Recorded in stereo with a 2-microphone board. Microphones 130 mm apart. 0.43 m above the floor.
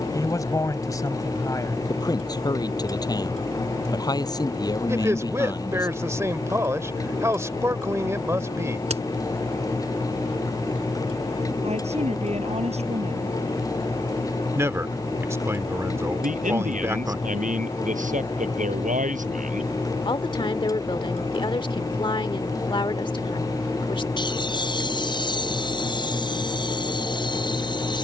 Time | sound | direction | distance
0.1 | a man speaking | 25° left (ahead or behind) | ?
1.9 | a man speaking | 30° left (ahead or behind) | ?
4.9 | a man speaking | 20° right (ahead or behind) | ?
8.9 | a crack | 55° right (ahead or behind) | ?
11.6 | a woman speaking | 55° right (ahead or behind) | ?
14.6 | a man speaking | 20° right (ahead or behind) | ?
16.2 | a man speaking | 80° right | ?
20.1 | a woman speaking | 35° left (ahead or behind) | ?
24.2 | laughter | 35° left (ahead or behind) | ?